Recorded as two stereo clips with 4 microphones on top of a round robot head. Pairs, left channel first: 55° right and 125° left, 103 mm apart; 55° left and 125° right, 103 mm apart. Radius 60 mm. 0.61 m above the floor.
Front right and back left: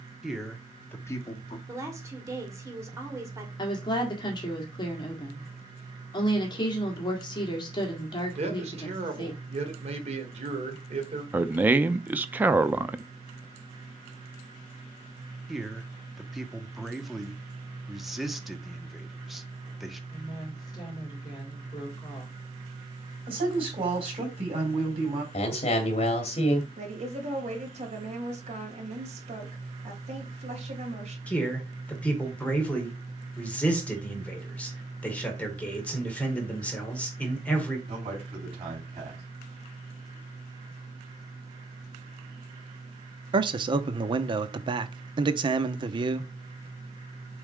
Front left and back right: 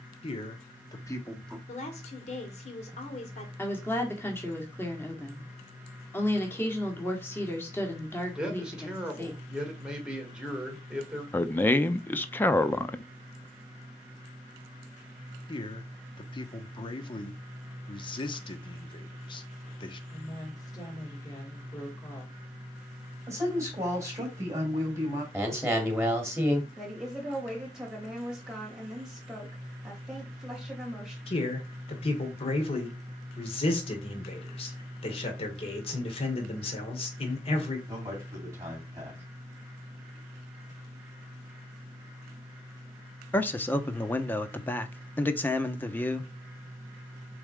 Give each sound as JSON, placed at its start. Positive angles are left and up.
{"t": 0.2, "sound": "a man speaking", "azimuth_deg": 40, "distance_m": 1.6}
{"t": 1.7, "sound": "a woman speaking", "azimuth_deg": 65, "distance_m": 2.0}
{"t": 3.6, "sound": "a woman speaking", "azimuth_deg": -15, "distance_m": 1.8}
{"t": 8.3, "sound": "a man speaking", "azimuth_deg": 150, "distance_m": 1.9}
{"t": 11.3, "sound": "a man speaking", "azimuth_deg": 90, "distance_m": 0.6}
{"t": 15.5, "sound": "a man speaking", "azimuth_deg": 40, "distance_m": 1.0}
{"t": 20.1, "sound": "a woman speaking", "azimuth_deg": 0, "distance_m": 3.0}
{"t": 23.3, "sound": "a man speaking", "azimuth_deg": 170, "distance_m": 3.5}
{"t": 25.3, "sound": "a man speaking", "azimuth_deg": -40, "distance_m": 1.6}
{"t": 26.8, "sound": "a woman speaking", "azimuth_deg": 150, "distance_m": 3.0}
{"t": 31.3, "sound": "a man speaking", "azimuth_deg": 25, "distance_m": 2.0}
{"t": 37.9, "sound": "a man speaking", "azimuth_deg": 165, "distance_m": 3.0}
{"t": 43.3, "sound": "a man speaking", "azimuth_deg": 120, "distance_m": 0.8}